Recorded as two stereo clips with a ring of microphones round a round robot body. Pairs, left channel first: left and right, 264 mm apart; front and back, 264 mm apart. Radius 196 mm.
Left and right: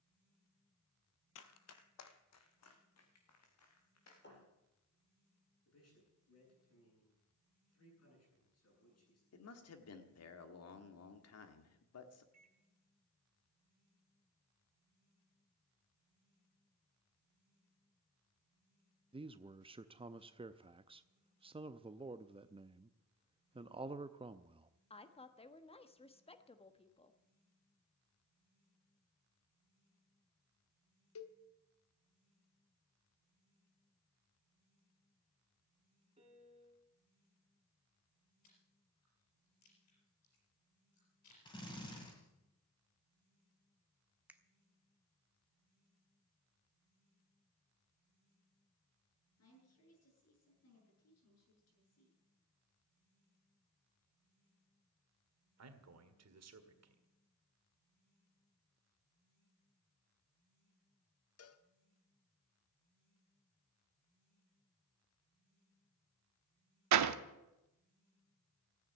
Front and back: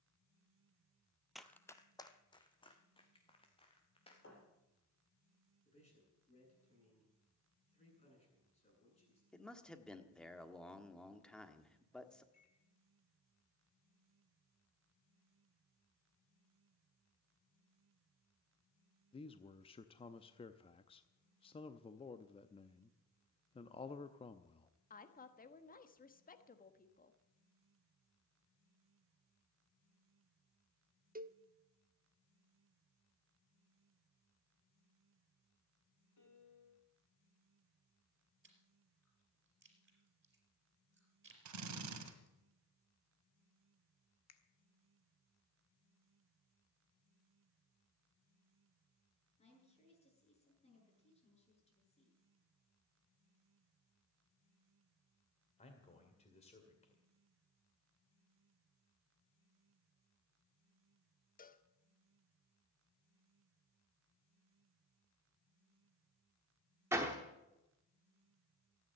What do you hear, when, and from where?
1.4 s running footsteps: 90° left, 0.8 m; by 4.1 s 70° left, 4.5 m
4.2 s a thud: 45° left, 7.5 m
5.7 s a man speaking: 65° left, 9.5 m
9.3 s a man speaking: 85° left, 1.6 m
12.3 s a microwave: 30° right, 4 m
19.1 s a man speaking: 40° right, 0.5 m
24.9 s a woman speaking: 35° left, 1.3 m
31.1 s a cowbell: 120° left, 0.8 m
36.2 s a piano: 25° right, 2.5 m
38.4 s chewing: 135° left, 4 m
41.5 s a drill: 170° left, 1.8 m
44.3 s a finger snap: 5° right, 1.5 m
49.4 s a woman speaking: 65° left, 8.5 m
55.6 s a man speaking: 70° right, 1.8 m
61.4 s a cowbell: 60° left, 1.1 m
66.9 s a door slam: 100° right, 0.7 m